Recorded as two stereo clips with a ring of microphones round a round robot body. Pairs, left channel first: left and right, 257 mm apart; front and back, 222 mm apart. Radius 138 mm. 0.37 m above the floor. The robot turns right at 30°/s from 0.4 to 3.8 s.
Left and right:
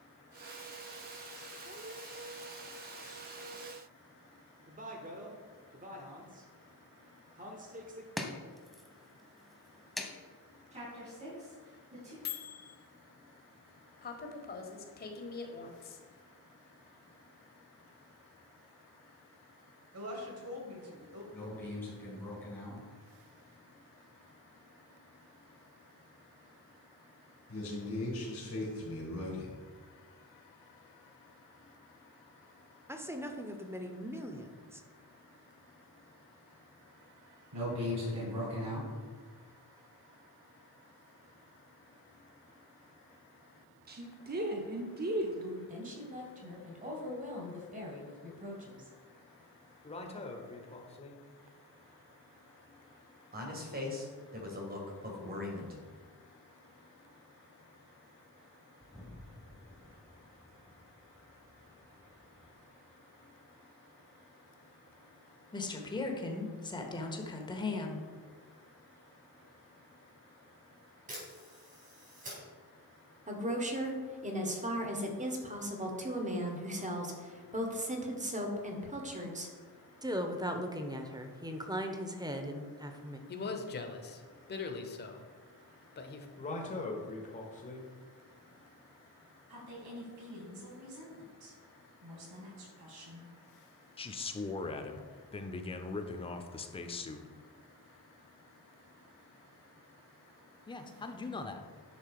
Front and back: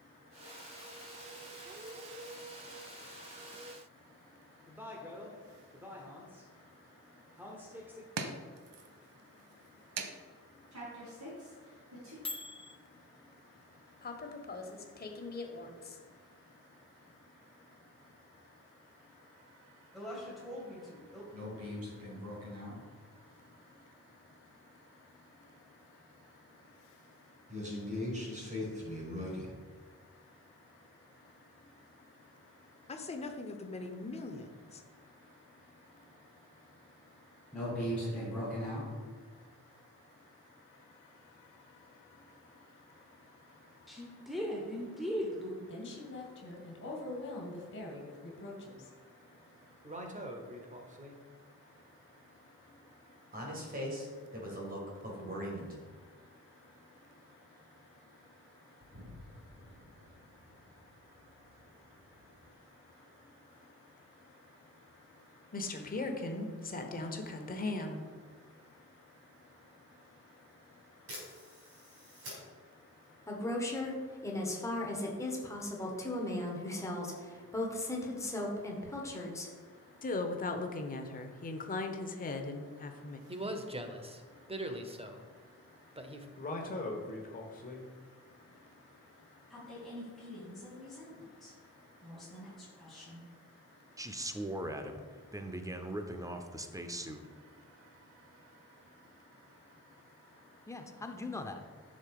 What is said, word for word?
Goodbye, Gretel. Goodbye, Hans. Hans takes the... Chapter six, the two... Hopper proposes taking me at once. Elisha told me to... No beams have been broken out. He has engaged his faith to me in writing. I say nothing of the many millions. No beams have been broken out. She did, indeed, Lou. And she left her and overwhelmed the fairy with reproaches. Righto, agreed Hawksley. On his face, there was a look of worriment. Mister Pierrekin sat down to cut the ham. A grocer, in as far as it is possible to a man who sells both scented soap and pilchards. Still, without looking at her, he inclined his head in affirmation. He was jealous, bitterly so, but he... Righto, agreed Hawksley. Had they any feelings of resentment? Was the next question. She swore at him, then began ripping off the spacesuit. Yes, how did you know that?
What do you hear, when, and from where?
4.7 s a man speaking: 105° right, 1.2 m
8.2 s chopping: straight behind, 0.9 m
10.7 s a woman speaking: 155° right, 4 m
12.2 s a microwave: 60° left, 0.9 m
14.0 s a woman speaking: 40° left, 1.6 m
19.9 s a woman speaking: 90° right, 2.5 m
21.3 s a man speaking: 170° left, 4.5 m
27.5 s a man speaking: 125° left, 4 m
32.9 s a woman speaking: 20° right, 0.9 m
37.5 s a man speaking: 85° right, 2.5 m
43.9 s a woman speaking: 90° right, 1.0 m
45.7 s a woman speaking: 35° right, 2.5 m
49.8 s a man speaking: 145° left, 1.5 m
53.3 s a man speaking: 135° right, 2.5 m
58.8 s an explosion: 175° right, 1.9 m
65.5 s a woman speaking: 25° left, 1.4 m
71.1 s a camera shutter: 150° right, 4 m
73.3 s a woman speaking: 65° right, 1.5 m
80.0 s a woman speaking: 20° right, 1.0 m
83.3 s a man speaking: 125° left, 1.1 m
86.4 s a man speaking: 40° left, 1.3 m
89.5 s a woman speaking: 90° right, 3.5 m
94.0 s a man speaking: 125° left, 0.8 m
100.7 s a man speaking: 55° left, 0.8 m